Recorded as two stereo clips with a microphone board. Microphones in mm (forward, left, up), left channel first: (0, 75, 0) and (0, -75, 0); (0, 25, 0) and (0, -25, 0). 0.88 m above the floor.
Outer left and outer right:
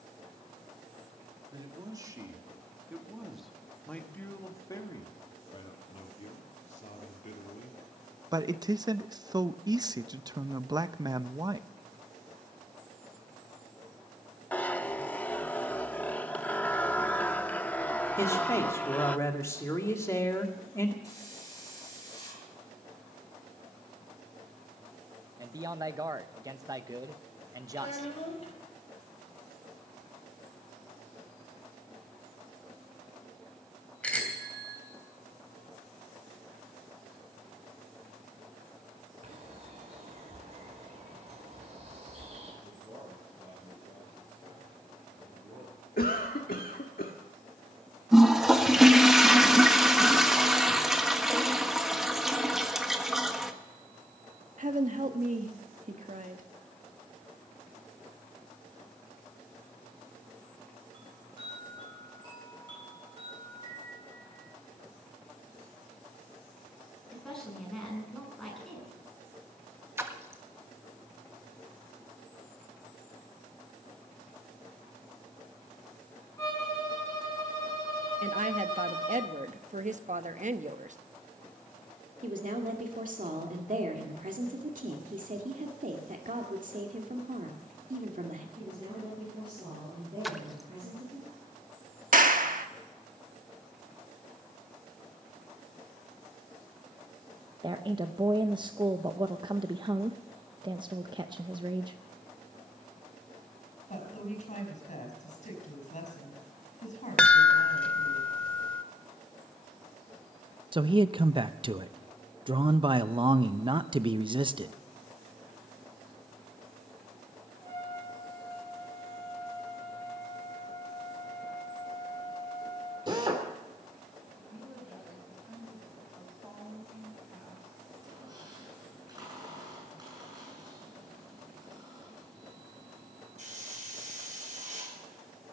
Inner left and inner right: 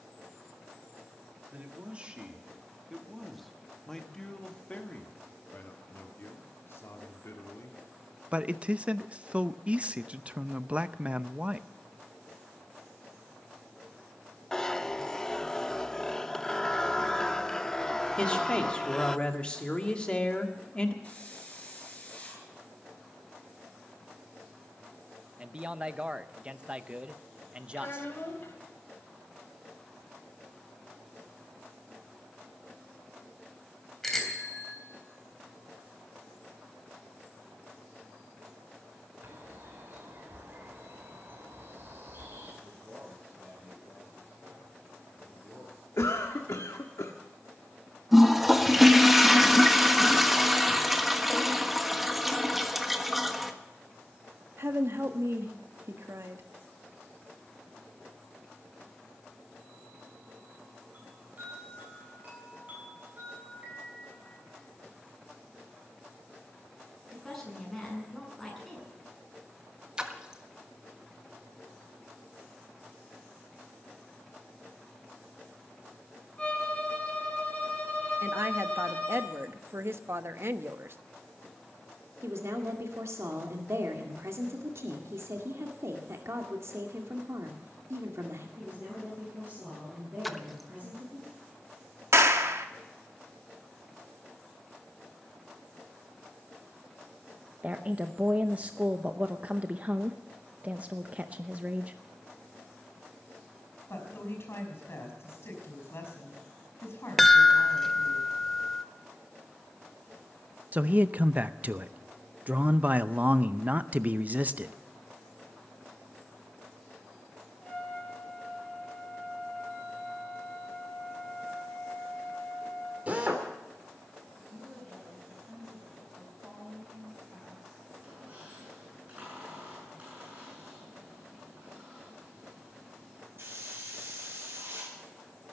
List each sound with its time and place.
1.5 s a man speaking: 30° right (ahead or behind), 2.5 m; by 7.8 s 60° left (ahead or behind), 3 m
8.3 s a man speaking: 25° right (ahead or behind), 0.5 m
14.5 s a zipper: 10° left (ahead or behind), 0.5 m
18.2 s a man speaking: 20° left (ahead or behind), 2 m
21.0 s a hiss: 25° left (ahead or behind), 6.5 m
25.4 s a man speaking: 25° right (ahead or behind), 0.7 m
27.7 s a child speaking: 45° left (ahead or behind), 4 m
34.0 s a bicycle bell: 10° left (ahead or behind), 3.5 m
39.2 s a bird: 50° right (ahead or behind), 4 m
42.6 s a man speaking: 25° right (ahead or behind), 9.5 m
46.0 s a cough: 80° left, 1.5 m
48.1 s a toilet flushing: 5° right (ahead or behind), 1.3 m
54.6 s a woman speaking: 60° right (ahead or behind), 1.7 m
60.9 s a chime: 30° right (ahead or behind), 8.5 m
67.1 s a woman speaking: 5° left (ahead or behind), 7.5 m
70.0 s a splash: 15° right (ahead or behind), 1.5 m
76.4 s a violin: 20° left (ahead or behind), 6.5 m
78.2 s a woman speaking: 55° right (ahead or behind), 0.9 m
82.2 s a woman speaking: 60° right (ahead or behind), 2 m
88.6 s a woman speaking: 30° right (ahead or behind), 10 m
90.2 s a splash: centre (ahead or behind), 1.0 m
92.1 s a clap: 65° right (ahead or behind), 1.2 m
97.6 s a woman speaking: 30° right (ahead or behind), 0.7 m
103.9 s a woman speaking: 55° left (ahead or behind), 5.5 m
107.2 s a chime: 10° left (ahead or behind), 0.6 m
110.7 s a man speaking: 35° right (ahead or behind), 0.6 m
117.6 s a trumpet: 20° left (ahead or behind), 5.5 m
123.1 s a drill: 30° right (ahead or behind), 3 m
124.4 s a woman speaking: centre (ahead or behind), 6.5 m
128.0 s a squeak: 25° right (ahead or behind), 7 m
133.4 s a hiss: 55° right (ahead or behind), 5.5 m